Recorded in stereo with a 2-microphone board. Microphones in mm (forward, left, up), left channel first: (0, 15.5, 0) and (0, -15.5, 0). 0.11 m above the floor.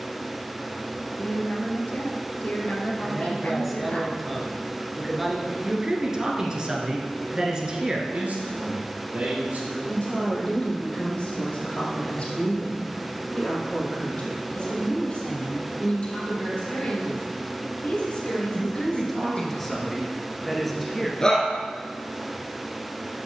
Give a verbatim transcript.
Do you remember me, Jeff? Do you remember how many times you talked? You could not even. You appear to be talking to somebody that isn't here. Yes. Until our duty becomes what's called as breathing. We are poor creatures. So you were saying, when you talk of your experiences, these experiences. You appear to be talking to somebody that isn't here. Ah!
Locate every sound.
1.2 s a woman speaking: 50° left (ahead or behind), 1.7 m
3.0 s a man speaking: 5° right (ahead or behind), 1.2 m
5.6 s a man speaking: 25° right (ahead or behind), 1.3 m
8.1 s a man speaking: 50° right (ahead or behind), 2.5 m
9.9 s a woman speaking: 30° left (ahead or behind), 3 m
14.5 s a woman speaking: 45° left (ahead or behind), 2.5 m
18.5 s a man speaking: 5° left (ahead or behind), 1.4 m
21.2 s a shout: 20° left (ahead or behind), 1.3 m